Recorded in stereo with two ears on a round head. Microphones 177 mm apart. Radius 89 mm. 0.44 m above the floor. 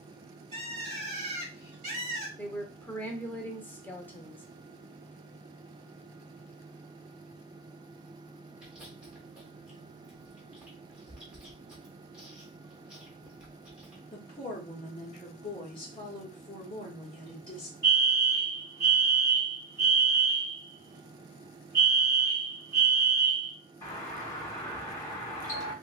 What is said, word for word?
They were perambulating skeletons. The poor woman and her boys followed forlornly at a distance.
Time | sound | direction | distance
0.5 | a bird | 30° right (ahead or behind) | 1.4 m
2.4 | a woman speaking | 10° left (ahead or behind) | 0.8 m
8.6 | chewing | 5° right (ahead or behind) | 1.5 m
14.1 | a woman speaking | 25° left (ahead or behind) | 1.3 m
17.8 | a fire alarm | 15° left (ahead or behind) | 2 m
23.8 | a doorbell | 15° left (ahead or behind) | 1.2 m